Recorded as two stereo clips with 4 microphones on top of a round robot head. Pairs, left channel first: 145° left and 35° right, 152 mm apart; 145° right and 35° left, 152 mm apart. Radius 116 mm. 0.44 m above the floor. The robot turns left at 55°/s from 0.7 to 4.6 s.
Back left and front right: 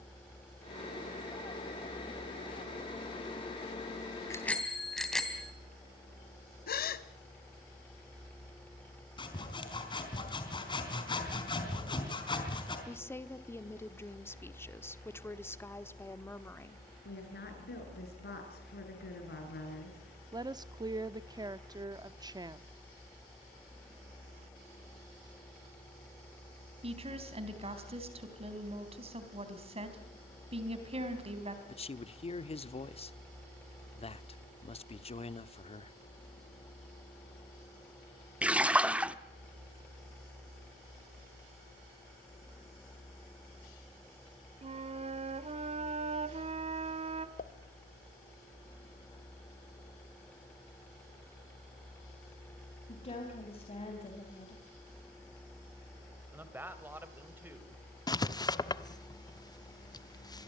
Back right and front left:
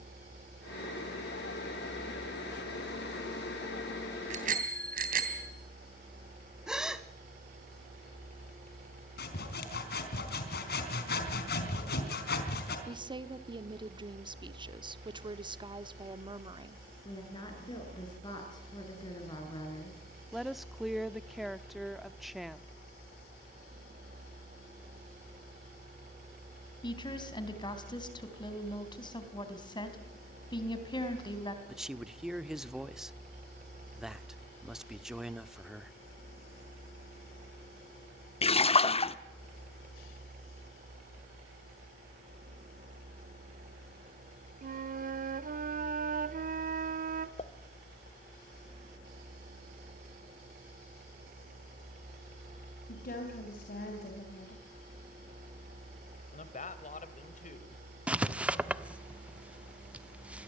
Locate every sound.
4.3 s a bicycle bell: 75° left, 3 m; by 5.5 s 60° left, 3 m
6.7 s a gasp: 120° left, 1.0 m
9.2 s sawing: 155° right, 4 m
12.9 s a woman speaking: 80° left, 1.3 m
17.1 s a woman speaking: 150° left, 7 m
20.3 s a woman speaking: 55° right, 0.8 m
26.8 s a woman speaking: 85° right, 3.5 m
31.7 s a man speaking: 120° left, 1.1 m
38.4 s a splash: 115° right, 1.0 m
44.6 s a flute: 10° left, 1.1 m
47.4 s a pop: 170° left, 1.3 m
52.9 s a woman speaking: 165° right, 4 m
56.3 s a man speaking: 110° right, 2 m
58.1 s writing: 110° left, 1.2 m